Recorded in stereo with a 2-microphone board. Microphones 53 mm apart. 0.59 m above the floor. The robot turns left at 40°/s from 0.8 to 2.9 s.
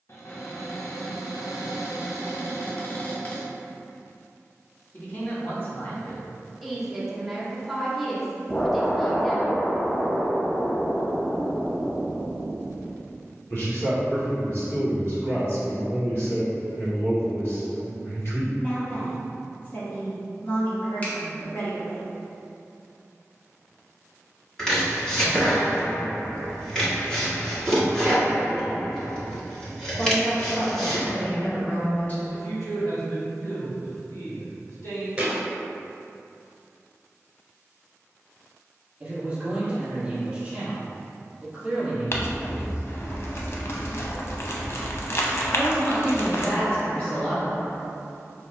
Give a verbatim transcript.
He's lived in America five years. I didn't know that. But she sounded perfectly still and distraught, so he only said in a low voice, "I entreat you." "Now then," said he, longing for her tongue, but ready to wait. But that silence became never relevant. The future has been filled with fear, stained. If it was going to enter the English Channel, it clearly needed to be. I was not thinking of that, Priscilla.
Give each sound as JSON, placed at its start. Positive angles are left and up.
{"t": 0.1, "sound": "a cupboard door", "azimuth_deg": 120, "distance_m": 0.7}
{"t": 4.9, "sound": "a man speaking", "side_deg": 30, "distance_m": 1.2}
{"t": 6.6, "sound": "a woman speaking", "side_deg": -5, "distance_m": 0.9}
{"t": 8.5, "sound": "an explosion", "side_deg": 20, "distance_m": 0.5}
{"t": 13.5, "sound": "a man speaking", "side_deg": 50, "distance_m": 1.7}
{"t": 18.6, "sound": "a woman speaking", "side_deg": 30, "distance_m": 1.0}
{"t": 21.0, "sound": "a finger snap", "side_deg": 30, "distance_m": 0.9}
{"t": 24.6, "sound": "chopping", "side_deg": 15, "distance_m": 1.4}
{"t": 30.0, "sound": "a woman speaking", "side_deg": 30, "distance_m": 0.9}
{"t": 32.3, "sound": "a man speaking", "side_deg": 70, "distance_m": 1.8}
{"t": 35.2, "sound": "a thud", "side_deg": -20, "distance_m": 0.9}
{"t": 39.0, "sound": "a man speaking", "side_deg": -25, "distance_m": 1.3}
{"t": 42.1, "sound": "crumpling", "side_deg": 50, "distance_m": 0.6}
{"t": 45.5, "sound": "a woman speaking", "side_deg": 20, "distance_m": 1.0}